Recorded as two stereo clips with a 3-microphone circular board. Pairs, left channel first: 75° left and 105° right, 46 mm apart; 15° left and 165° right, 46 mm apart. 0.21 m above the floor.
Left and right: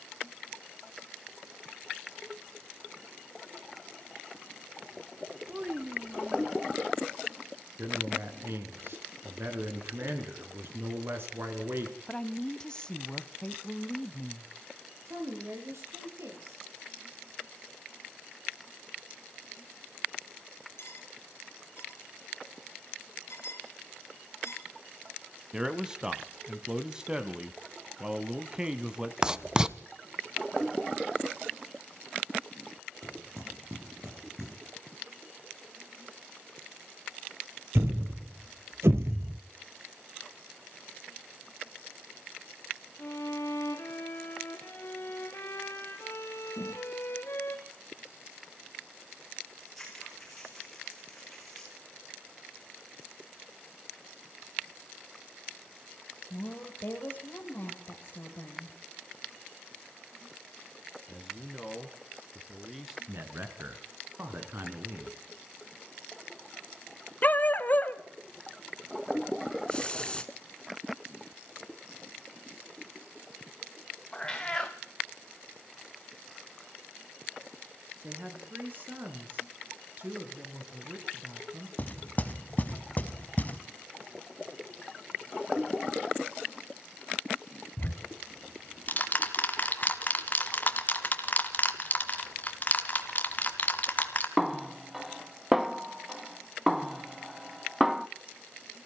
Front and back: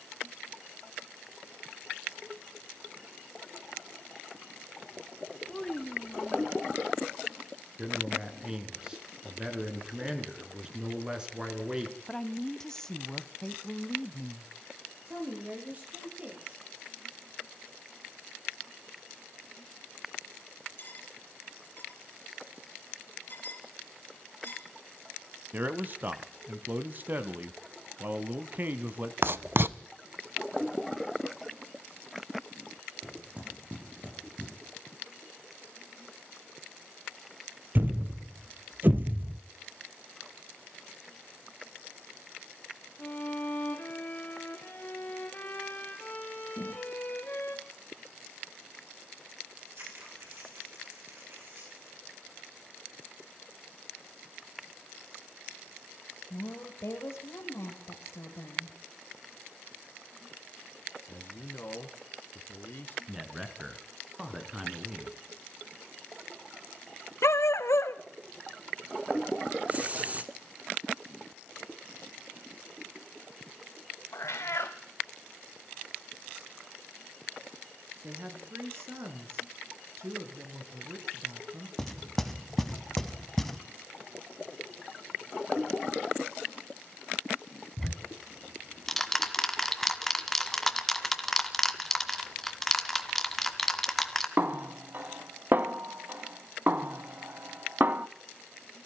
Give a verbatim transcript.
General Matt Ames, a veteran commander, was no less wide awake. But I mean to see where fate will lead me. Tell me where your strength is. There it was stopped and floated steadily while a little cage was let down. Well, there was one lamp that still burned. As you know, the police... Ned Rector thought it time to leave. They had three sons. Two of them were bewitched about them.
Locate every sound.
5.5 s a child speaking: 50° right, 1.0 m
7.8 s a man speaking: 95° right, 2.5 m
12.1 s a woman speaking: 60° left, 1.0 m
15.1 s a woman speaking: 105° right, 5 m
20.8 s cutlery clinking: 60° left, 2 m
25.5 s a man speaking: 170° right, 1.2 m
29.2 s writing: 170° right, 0.6 m
33.0 s knocking: 110° right, 6.5 m
37.8 s a thud: 120° right, 0.9 m
43.0 s a violin: 65° left, 3 m
46.6 s a whoosh: 55° left, 1.8 m
49.6 s scissors: 165° left, 7 m
56.3 s a woman speaking: 45° left, 4 m
61.1 s a man speaking: 20° right, 2.5 m
63.1 s a man speaking: 85° right, 2.5 m
67.2 s a dog barking: 25° left, 0.9 m
69.7 s a hiss: 140° left, 0.9 m
74.1 s a cat meowing: straight ahead, 1.6 m
78.0 s a woman speaking: 145° right, 3.5 m
81.8 s knocking: 95° left, 1.1 m
87.8 s ticking: 95° left, 1.5 m
94.4 s a snare drum: 175° left, 0.6 m